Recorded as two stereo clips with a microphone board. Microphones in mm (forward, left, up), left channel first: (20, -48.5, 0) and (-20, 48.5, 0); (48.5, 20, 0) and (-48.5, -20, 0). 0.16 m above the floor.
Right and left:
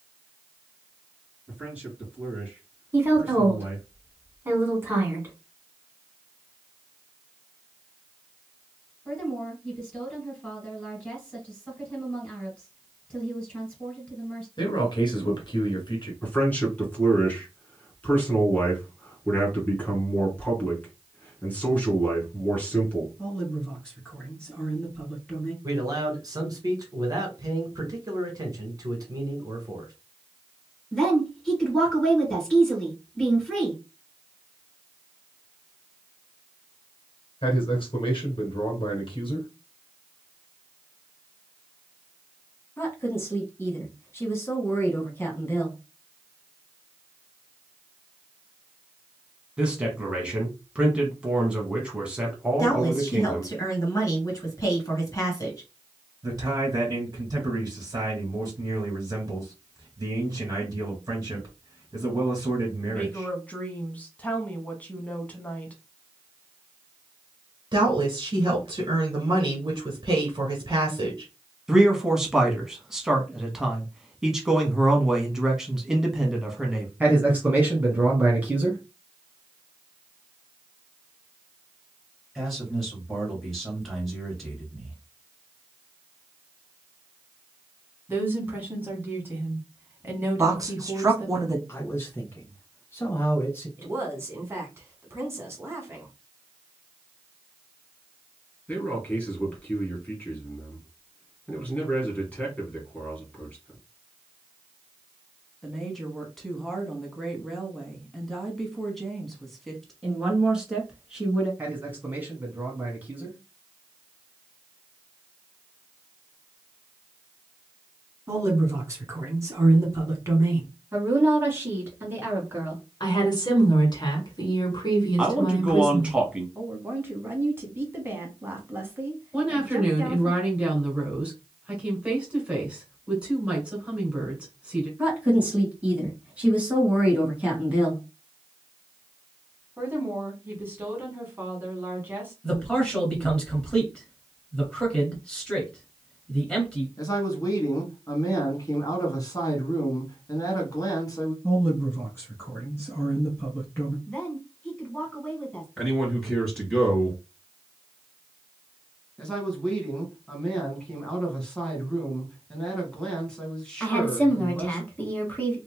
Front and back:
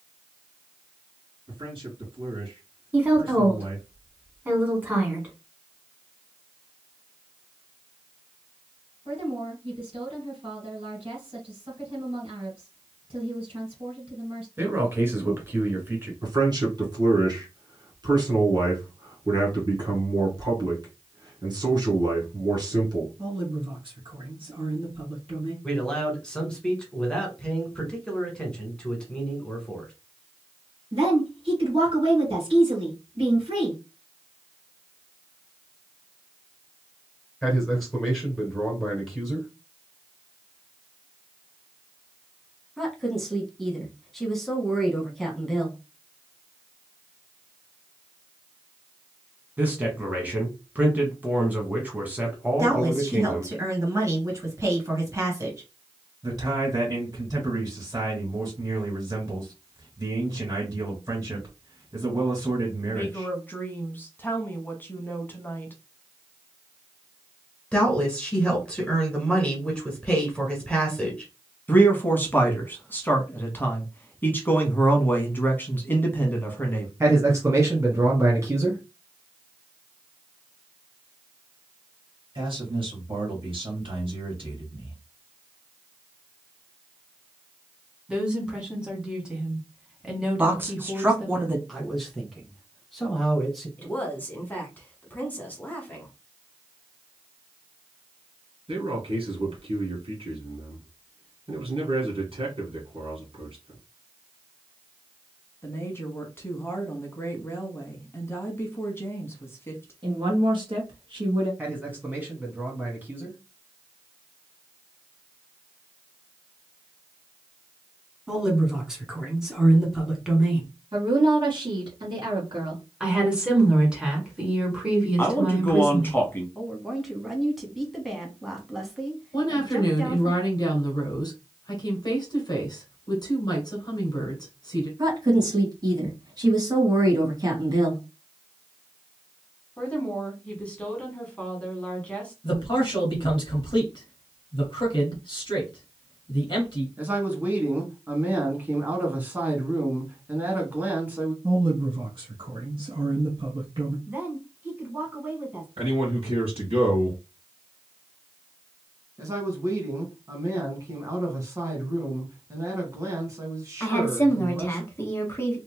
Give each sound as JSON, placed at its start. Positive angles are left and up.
{"t": 1.5, "sound": "a man speaking", "azimuth_deg": -170, "distance_m": 2.5}
{"t": 2.9, "sound": "a woman speaking", "azimuth_deg": 150, "distance_m": 1.7}
{"t": 9.1, "sound": "a woman speaking", "azimuth_deg": -150, "distance_m": 2.5}
{"t": 14.6, "sound": "a man speaking", "azimuth_deg": -95, "distance_m": 1.6}
{"t": 16.2, "sound": "a man speaking", "azimuth_deg": -135, "distance_m": 1.9}
{"t": 23.2, "sound": "a man speaking", "azimuth_deg": -145, "distance_m": 2.5}
{"t": 25.6, "sound": "a man speaking", "azimuth_deg": 100, "distance_m": 1.3}
{"t": 30.9, "sound": "a woman speaking", "azimuth_deg": -145, "distance_m": 2.5}
{"t": 37.4, "sound": "a man speaking", "azimuth_deg": -65, "distance_m": 1.8}
{"t": 42.8, "sound": "a woman speaking", "azimuth_deg": -60, "distance_m": 1.2}
{"t": 49.6, "sound": "a man speaking", "azimuth_deg": 170, "distance_m": 1.0}
{"t": 52.6, "sound": "a woman speaking", "azimuth_deg": -110, "distance_m": 1.9}
{"t": 56.2, "sound": "a man speaking", "azimuth_deg": 155, "distance_m": 2.5}
{"t": 62.9, "sound": "a woman speaking", "azimuth_deg": -15, "distance_m": 1.0}
{"t": 67.7, "sound": "a woman speaking", "azimuth_deg": 105, "distance_m": 1.4}
{"t": 71.7, "sound": "a man speaking", "azimuth_deg": 35, "distance_m": 1.0}
{"t": 77.0, "sound": "a man speaking", "azimuth_deg": 175, "distance_m": 1.2}
{"t": 82.3, "sound": "a man speaking", "azimuth_deg": -155, "distance_m": 2.5}
{"t": 88.1, "sound": "a woman speaking", "azimuth_deg": 135, "distance_m": 1.4}
{"t": 90.4, "sound": "a woman speaking", "azimuth_deg": 145, "distance_m": 1.3}
{"t": 91.7, "sound": "a man speaking", "azimuth_deg": -65, "distance_m": 1.1}
{"t": 93.8, "sound": "a woman speaking", "azimuth_deg": 80, "distance_m": 1.3}
{"t": 98.7, "sound": "a man speaking", "azimuth_deg": -145, "distance_m": 2.5}
{"t": 105.6, "sound": "a woman speaking", "azimuth_deg": 15, "distance_m": 1.1}
{"t": 110.0, "sound": "a woman speaking", "azimuth_deg": -165, "distance_m": 1.9}
{"t": 111.6, "sound": "a man speaking", "azimuth_deg": 160, "distance_m": 1.3}
{"t": 118.3, "sound": "a man speaking", "azimuth_deg": 125, "distance_m": 1.3}
{"t": 120.9, "sound": "a woman speaking", "azimuth_deg": 175, "distance_m": 2.0}
{"t": 123.0, "sound": "a woman speaking", "azimuth_deg": -80, "distance_m": 1.8}
{"t": 125.2, "sound": "a man speaking", "azimuth_deg": 50, "distance_m": 1.0}
{"t": 126.5, "sound": "a woman speaking", "azimuth_deg": 115, "distance_m": 1.2}
{"t": 129.3, "sound": "a woman speaking", "azimuth_deg": 40, "distance_m": 1.6}
{"t": 135.0, "sound": "a woman speaking", "azimuth_deg": -175, "distance_m": 1.9}
{"t": 139.8, "sound": "a woman speaking", "azimuth_deg": 80, "distance_m": 1.5}
{"t": 142.4, "sound": "a man speaking", "azimuth_deg": 15, "distance_m": 1.5}
{"t": 147.0, "sound": "a man speaking", "azimuth_deg": -95, "distance_m": 1.4}
{"t": 151.4, "sound": "a man speaking", "azimuth_deg": -130, "distance_m": 1.9}
{"t": 154.1, "sound": "a woman speaking", "azimuth_deg": -120, "distance_m": 1.1}
{"t": 155.8, "sound": "a man speaking", "azimuth_deg": -145, "distance_m": 2.5}
{"t": 159.2, "sound": "a man speaking", "azimuth_deg": -140, "distance_m": 1.5}
{"t": 163.8, "sound": "a woman speaking", "azimuth_deg": -15, "distance_m": 1.1}